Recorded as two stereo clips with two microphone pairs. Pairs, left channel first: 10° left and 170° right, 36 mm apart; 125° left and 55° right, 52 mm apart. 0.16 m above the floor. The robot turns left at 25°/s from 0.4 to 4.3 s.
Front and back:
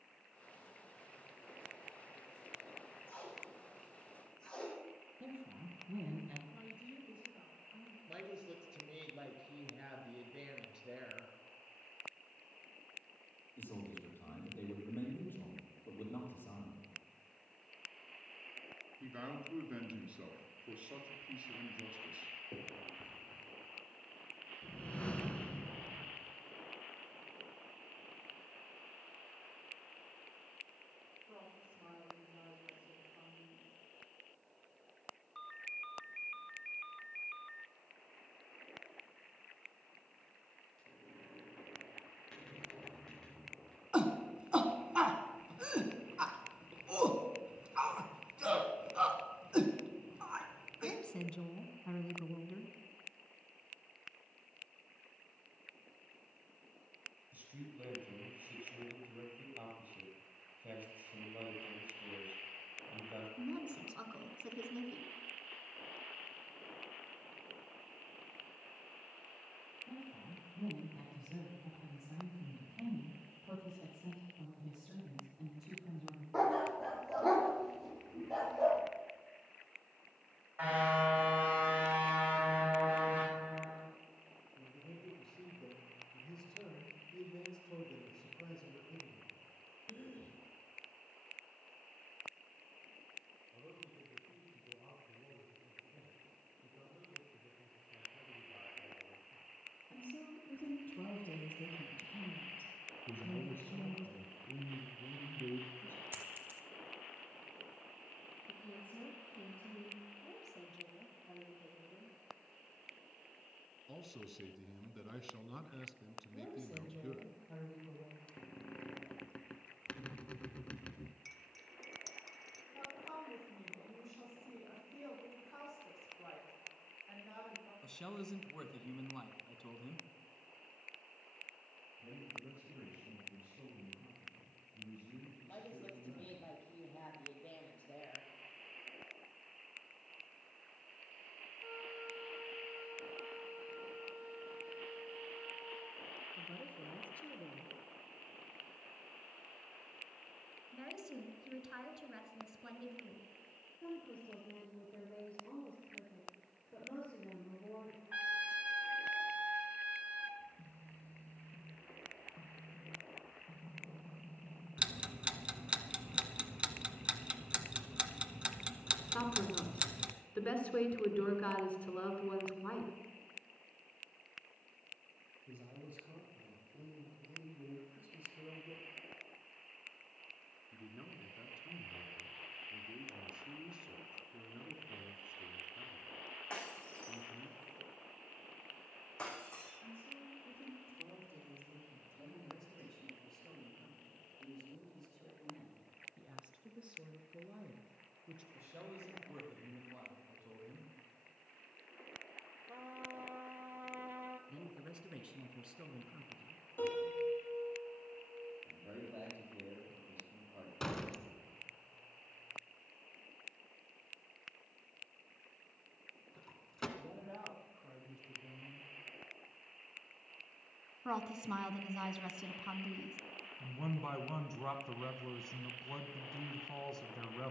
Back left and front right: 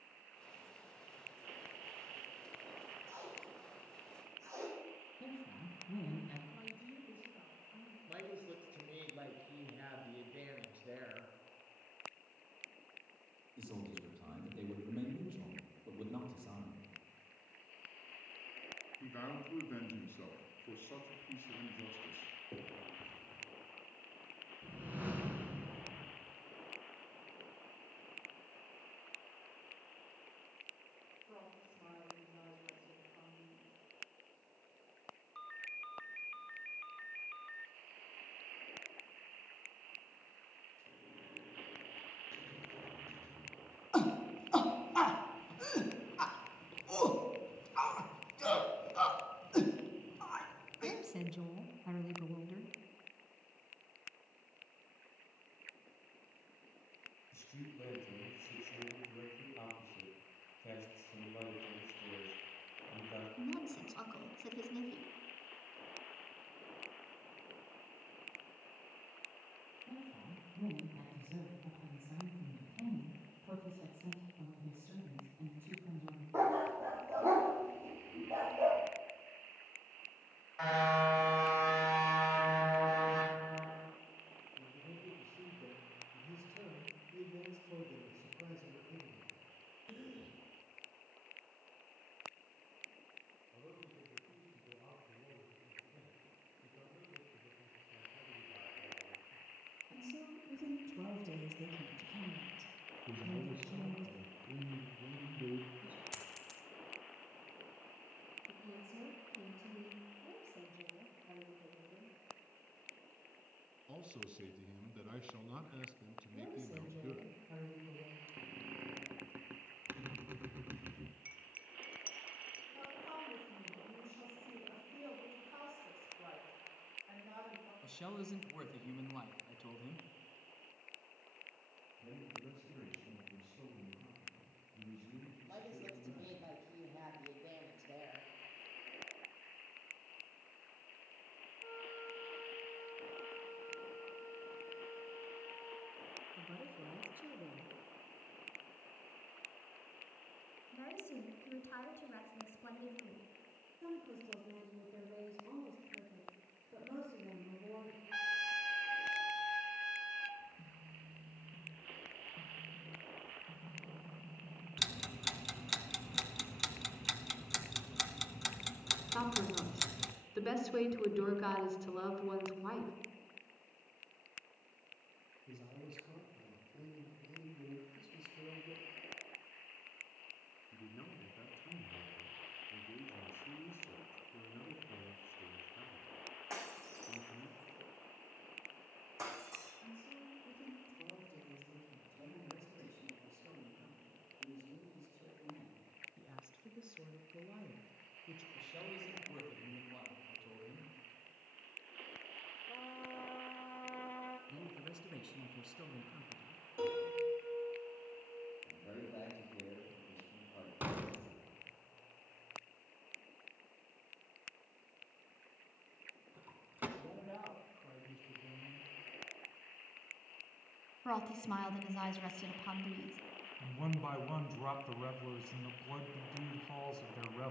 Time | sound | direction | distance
3.1 | tape being pulled | 30° right | 7.5 m
5.2 | a woman speaking | 170° right | 2.5 m
6.5 | a woman speaking | 110° right | 8.5 m
8.1 | a woman speaking | 110° right | 3 m
13.6 | a man speaking | 15° right | 5.5 m
19.0 | a man speaking | 155° left | 2.5 m
22.5 | a finger snap | 120° right | 3 m
24.6 | a whoosh | 25° right | 2 m
31.3 | a woman speaking | 120° right | 7.5 m
35.4 | a ringtone | 75° left | 0.6 m
40.8 | a squeak | 75° right | 7 m
43.9 | a shout | straight behind | 1.4 m
50.8 | a woman speaking | 10° left | 1.1 m
57.3 | a man speaking | 160° left | 4.5 m
63.4 | a woman speaking | 150° right | 1.6 m
69.9 | a woman speaking | 95° right | 9 m
76.3 | a dog barking | 85° right | 3 m
80.6 | a car horn | 145° right | 5 m
84.6 | a man speaking | 65° right | 6 m
89.9 | a cough | 25° left | 2.5 m
93.5 | a man speaking | 110° right | 3.5 m
99.9 | a woman speaking | 40° right | 6 m
103.1 | a man speaking | 5° left | 5 m
106.1 | a dropped coin | 150° right | 1.8 m
108.5 | a woman speaking | 35° right | 5 m
110.2 | a woman speaking | 80° right | 3.5 m
113.9 | a man speaking | 95° right | 1.1 m
116.3 | a woman speaking | 75° right | 6 m
118.3 | a squeak | 30° right | 0.6 m
121.2 | cutlery clinking | 80° right | 0.7 m
122.7 | a woman speaking | 80° right | 9 m
127.8 | a man speaking | 65° left | 1.1 m
132.0 | a man speaking | 140° right | 9 m
135.5 | a woman speaking | 45° right | 5.5 m
141.6 | a flute | 145° left | 2.5 m
146.4 | a woman speaking | 20° right | 1.6 m
150.7 | a woman speaking | 120° left | 2 m
153.8 | a woman speaking | 40° right | 3.5 m
158.1 | a trumpet | 140° right | 1.6 m
160.4 | a phone buzzing | 5° left | 2 m
164.8 | ticking | 145° right | 0.8 m
169.1 | a woman speaking | 35° left | 2.0 m
175.5 | a man speaking | 125° right | 5.5 m
180.7 | a man speaking | 135° left | 1.7 m
186.5 | breaking glass | 50° right | 5.5 m
189.8 | a woman speaking | 175° right | 7.5 m
192.2 | a man speaking | 70° right | 9.5 m
196.2 | a woman speaking | 120° right | 1.9 m
198.5 | a man speaking | 135° right | 5.5 m
202.7 | a trumpet | 175° left | 1.0 m
204.5 | a man speaking | 125° right | 1.7 m
206.8 | a piano | 15° right | 5.5 m
208.7 | a man speaking | straight behind | 6 m
210.8 | a door slam | 65° right | 1.3 m
217.0 | a man speaking | 130° right | 5 m
221.1 | a woman speaking | 175° left | 1.0 m
223.6 | a man speaking | 70° left | 1.0 m